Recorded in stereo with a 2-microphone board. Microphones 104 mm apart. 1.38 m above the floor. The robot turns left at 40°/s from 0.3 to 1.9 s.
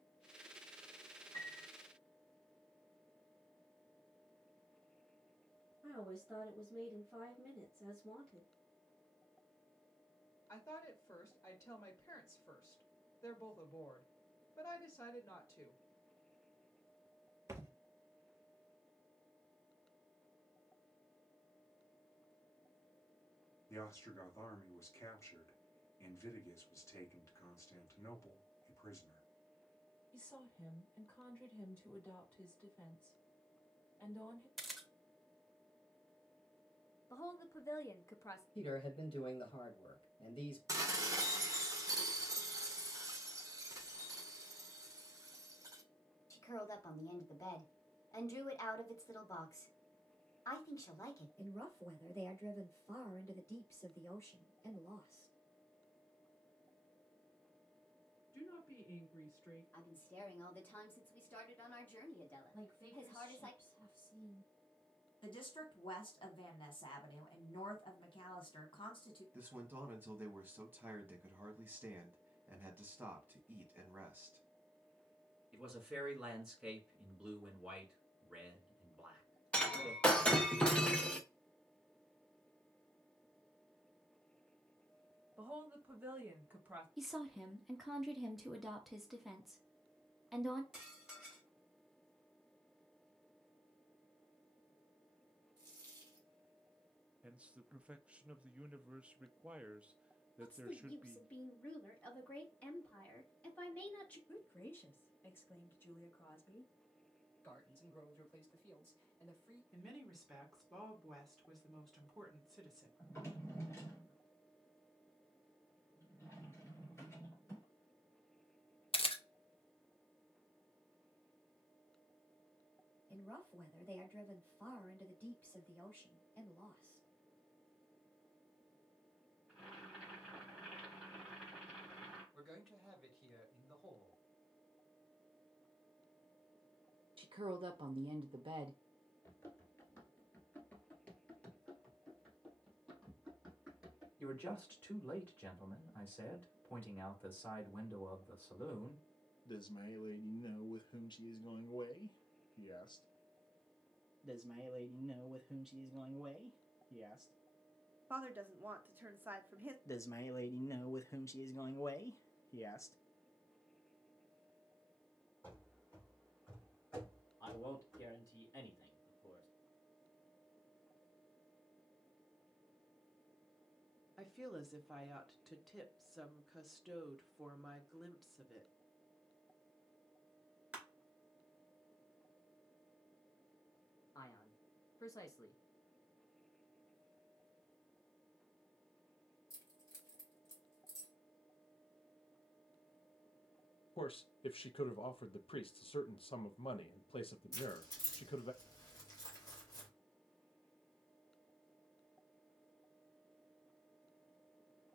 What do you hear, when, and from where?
1.3 s a piano: 35° left (ahead or behind), 3 m; by 1.7 s 20° left (ahead or behind), 3 m
5.8 s a woman speaking: centre (ahead or behind), 2 m
10.5 s a woman speaking: 30° left (ahead or behind), 1.1 m
17.5 s a thud: 30° right (ahead or behind), 0.9 m
23.7 s a man speaking: 30° left (ahead or behind), 1.4 m
30.1 s a woman speaking: 15° left (ahead or behind), 3 m
34.6 s a camera shutter: centre (ahead or behind), 0.9 m
37.1 s a woman speaking: 30° left (ahead or behind), 0.7 m
38.5 s a man speaking: 60° left (ahead or behind), 1.4 m
40.7 s dishes clattering: 35° right (ahead or behind), 0.7 m
46.3 s a woman speaking: 35° left (ahead or behind), 1.3 m
51.4 s a woman speaking: 30° left (ahead or behind), 3.5 m
58.3 s a woman speaking: 30° left (ahead or behind), 3.5 m
59.7 s a woman speaking: 20° left (ahead or behind), 1.7 m
62.5 s a woman speaking: 30° left (ahead or behind), 3.5 m
65.2 s a woman speaking: 55° left (ahead or behind), 1.5 m
69.3 s a man speaking: 20° right (ahead or behind), 1.3 m
75.5 s a man speaking: 5° right (ahead or behind), 2.5 m
79.5 s breaking glass: 10° left (ahead or behind), 0.8 m
85.4 s a woman speaking: 15° right (ahead or behind), 1.2 m
87.0 s a woman speaking: centre (ahead or behind), 0.7 m
90.7 s dishes clattering: 5° right (ahead or behind), 2.0 m
95.6 s a dropped coin: 30° left (ahead or behind), 2 m
97.2 s a man speaking: 15° right (ahead or behind), 0.5 m
100.4 s a woman speaking: 15° left (ahead or behind), 1.8 m
104.3 s a woman speaking: 25° left (ahead or behind), 1.2 m
107.4 s a man speaking: 20° left (ahead or behind), 3 m
109.7 s a woman speaking: 5° left (ahead or behind), 1.3 m
113.0 s a drawer: 25° left (ahead or behind), 3.5 m
118.9 s a camera shutter: 70° left (ahead or behind), 0.6 m
123.1 s a woman speaking: 15° left (ahead or behind), 3 m
129.5 s boiling: 5° left (ahead or behind), 3 m
132.3 s a man speaking: centre (ahead or behind), 2.0 m
137.2 s a woman speaking: 60° right (ahead or behind), 0.6 m
139.2 s running footsteps: 25° left (ahead or behind), 1.7 m; by 144.1 s centre (ahead or behind), 4 m
144.2 s a man speaking: 20° left (ahead or behind), 2.5 m
149.4 s a man speaking: 50° left (ahead or behind), 0.7 m
154.2 s a man speaking: 5° right (ahead or behind), 0.5 m
158.1 s a woman speaking: 20° right (ahead or behind), 0.7 m
159.8 s a man speaking: 30° left (ahead or behind), 0.5 m
165.4 s running footsteps: 20° left (ahead or behind), 3 m; by 168.1 s 5° left (ahead or behind), 4 m
167.4 s a man speaking: 30° left (ahead or behind), 3 m
174.2 s a woman speaking: centre (ahead or behind), 1.0 m
180.7 s crushing: 10° right (ahead or behind), 2 m
184.2 s a man speaking: 35° left (ahead or behind), 0.9 m
189.5 s keys jangling: 35° left (ahead or behind), 1.6 m
194.0 s a man speaking: 70° left (ahead or behind), 0.5 m
197.5 s keys jangling: 40° left (ahead or behind), 1.2 m